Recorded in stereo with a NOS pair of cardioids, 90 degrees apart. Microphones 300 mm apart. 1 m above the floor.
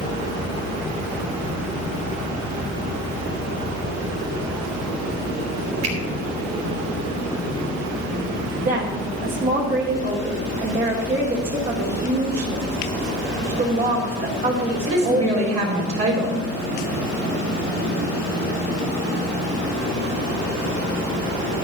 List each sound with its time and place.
5.8 s a finger snap: 70° right, 3 m
8.7 s a woman speaking: 30° right, 2.5 m
14.8 s a woman speaking: 50° right, 3.5 m